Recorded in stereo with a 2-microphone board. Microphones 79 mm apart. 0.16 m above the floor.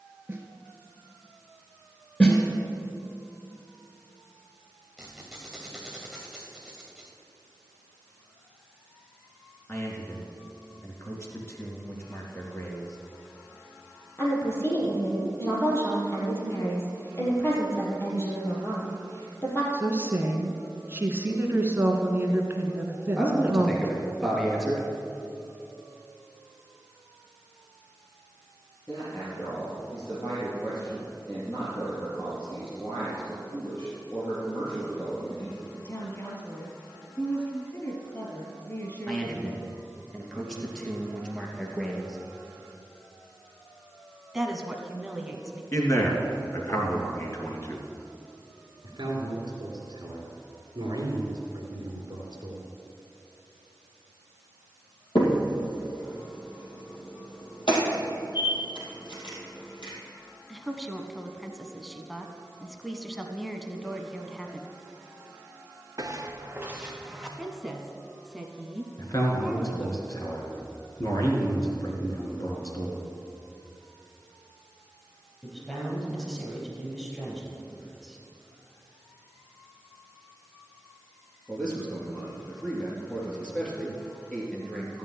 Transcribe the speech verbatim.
I entered it and approached the tomb which marked their graves. On the preceding evening, Jean Valjean entered Paris in the presence of Madame Gillenormand. The fact one saying, she seated herself on the underpinning of the fifth. I don't know what to think of it, Bobby answered. That, after all, is the vital question, and not whether her policy is wise or foolish, or her commercial ability. Young counselor, who was considered clever, reassured. I entered it and approached the tomb which marked their graves. That is what humiliates me. In there, I found one on page twenty-two. I found the next place to tell it, nor any news to continue the thought story. I hope she won't kill the princesses, she thought, and squeezed herself nearer to the door to hear what happened. Princess, said he. I found no explosives, however, nor any means of breaking down the bronze door. It was found necessary to use strategy. While this was going on, the three men, Porthos especially, ate and drank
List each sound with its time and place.
0.3 s a snare drum: 30° right (ahead or behind), 1.4 m
2.2 s a snare drum: 20° left (ahead or behind), 2.5 m
5.0 s a squeak: 5° right (ahead or behind), 3 m
9.7 s a man speaking: 35° left (ahead or behind), 2.5 m
14.2 s a woman speaking: 30° left (ahead or behind), 3.5 m
19.7 s a woman speaking: 30° right (ahead or behind), 1.6 m
23.2 s a man speaking: centre (ahead or behind), 2.5 m
28.9 s a man speaking: 35° left (ahead or behind), 4.5 m
35.8 s a woman speaking: 30° left (ahead or behind), 3.5 m
39.1 s a man speaking: 10° left (ahead or behind), 2.5 m
44.3 s a woman speaking: 10° right (ahead or behind), 1.3 m
45.7 s a man speaking: 40° left (ahead or behind), 2 m
48.8 s a man speaking: 55° right (ahead or behind), 2.5 m
55.1 s a crack: 75° left (ahead or behind), 3.5 m
60.5 s a woman speaking: centre (ahead or behind), 1.0 m
66.0 s footsteps: 45° right (ahead or behind), 1.6 m; by 67.3 s centre (ahead or behind), 2.5 m
67.4 s a woman speaking: 5° right (ahead or behind), 1.3 m
69.0 s a man speaking: 50° left (ahead or behind), 2.5 m
75.4 s a man speaking: 5° left (ahead or behind), 4 m
81.5 s a man speaking: 10° left (ahead or behind), 3 m